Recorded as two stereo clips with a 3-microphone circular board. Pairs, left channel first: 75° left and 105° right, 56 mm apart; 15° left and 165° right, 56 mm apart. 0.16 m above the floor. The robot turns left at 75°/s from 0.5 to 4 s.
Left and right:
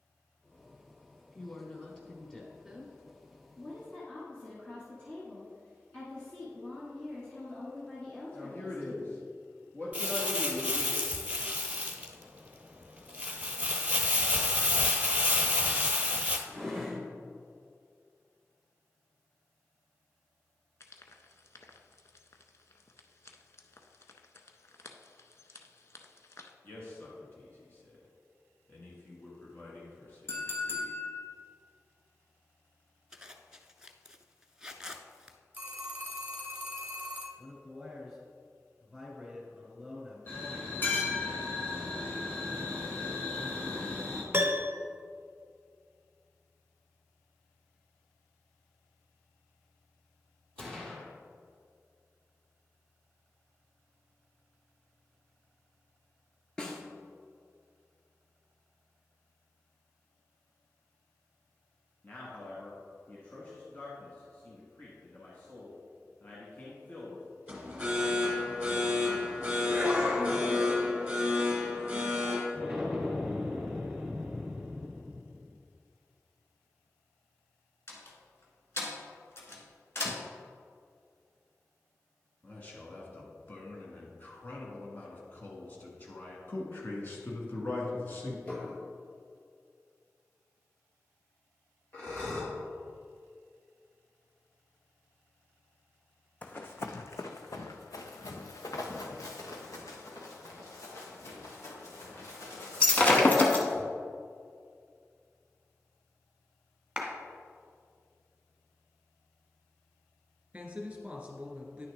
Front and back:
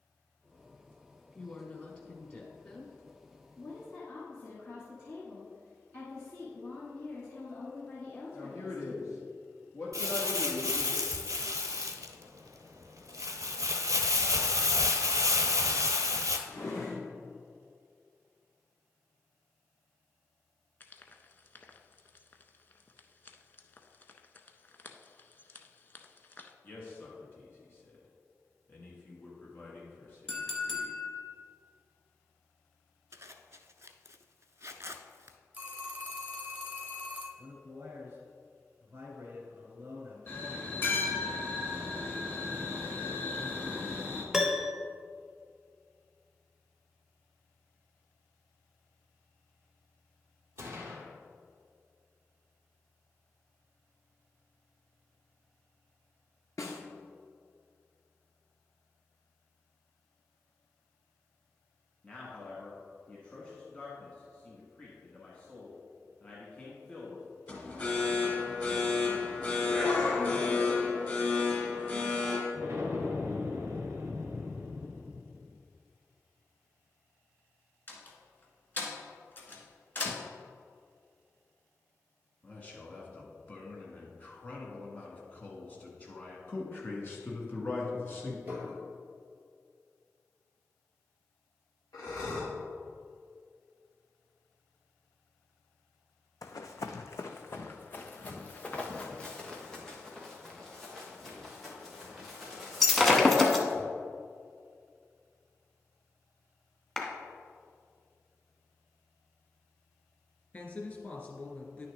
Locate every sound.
1.3 s a woman speaking: 40° left, 1.1 m; by 2.9 s 80° right, 1.1 m
3.6 s a woman speaking: 50° left, 1.9 m; by 9.1 s 20° left, 1.9 m
8.3 s a man speaking: 25° left, 2.5 m
9.9 s crumpling: 170° right, 0.8 m
16.5 s a drawer: 10° right, 2.5 m
20.8 s frying: 60° left, 0.6 m
26.6 s a man speaking: 40° left, 2.5 m
30.3 s a clink: 95° left, 1.5 m
33.1 s a zipper: straight behind, 0.6 m
35.5 s a phone ringing: 135° right, 1.1 m
37.4 s a man speaking: 165° left, 2 m
40.3 s a bell: 35° left, 1.6 m
44.3 s a piano: 85° right, 0.8 m
50.6 s a gunshot: 150° left, 1.7 m
56.6 s a snare drum: straight ahead, 1.2 m
62.0 s a man speaking: 60° left, 1.3 m
67.5 s an alarm: 40° right, 1.7 m
72.5 s an explosion: 165° left, 2.0 m
77.9 s a door slam: 55° left, 1.5 m
82.4 s a man speaking: 50° left, 1.6 m
86.5 s a man speaking: 45° left, 1.6 m
88.5 s dishes clattering: 135° left, 2.5 m
91.9 s breathing: 20° left, 2.5 m
96.4 s running footsteps: 15° left, 0.7 m; by 103.8 s 105° left, 4 m
102.8 s breaking glass: 100° left, 0.9 m
107.0 s a clap: 60° right, 1.2 m
110.5 s a man speaking: 40° right, 2 m